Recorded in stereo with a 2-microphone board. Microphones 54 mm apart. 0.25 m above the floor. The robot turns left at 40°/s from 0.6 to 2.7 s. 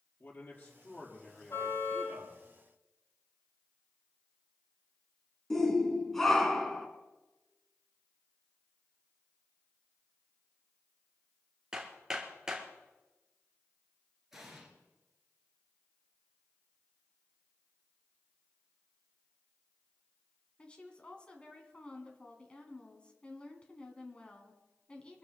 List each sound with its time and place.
0.2 s a man speaking: 45° left, 6 m; by 2.4 s 25° right, 6 m
1.5 s a car horn: 65° left (ahead or behind), 8.5 m; by 2.2 s 90° left, 8.5 m
5.5 s a shout: 10° left (ahead or behind), 2.5 m
11.7 s hammering: 10° right (ahead or behind), 2.5 m
14.3 s an explosion: 5° right (ahead or behind), 4 m
20.6 s a woman speaking: 20° left (ahead or behind), 2.5 m